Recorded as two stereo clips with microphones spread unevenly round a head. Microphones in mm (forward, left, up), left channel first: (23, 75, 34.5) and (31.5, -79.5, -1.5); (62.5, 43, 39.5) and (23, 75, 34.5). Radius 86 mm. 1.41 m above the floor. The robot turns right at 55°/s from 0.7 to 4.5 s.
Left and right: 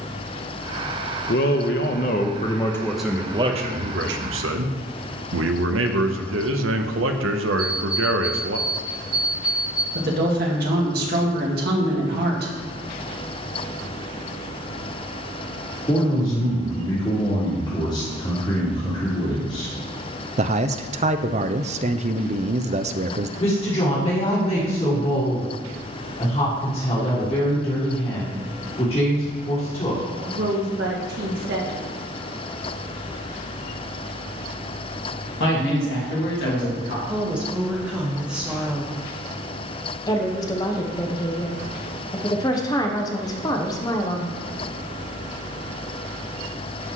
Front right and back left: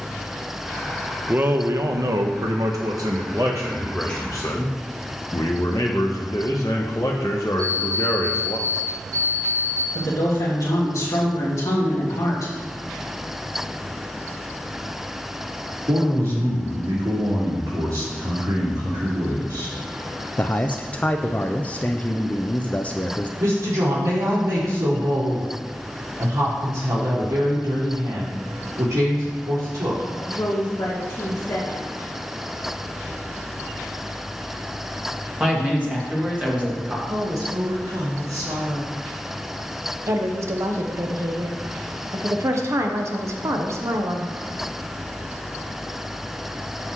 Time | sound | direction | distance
1.3 | a man speaking | 85° left | 0.9 m
7.6 | an alarm clock | 155° right | 2.5 m
9.9 | a woman speaking | 80° right | 2.5 m
15.9 | a man speaking | 165° left | 3.5 m
20.4 | a man speaking | 105° right | 0.5 m
23.4 | a woman speaking | 150° left | 4 m
30.2 | a woman speaking | 90° right | 2 m
35.4 | a man speaking | 80° left | 2 m
37.1 | a woman speaking | 175° right | 1.4 m
40.1 | a woman speaking | 165° left | 0.8 m